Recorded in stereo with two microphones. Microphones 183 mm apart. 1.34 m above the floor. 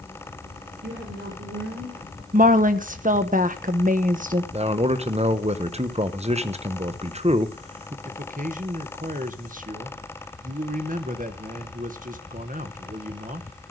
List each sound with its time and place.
0.8 s a woman speaking: 85° right, 5 m
2.3 s a woman speaking: 45° right (ahead or behind), 1.1 m
4.5 s a man speaking: 35° right (ahead or behind), 0.9 m
8.1 s a man speaking: 45° right (ahead or behind), 1.3 m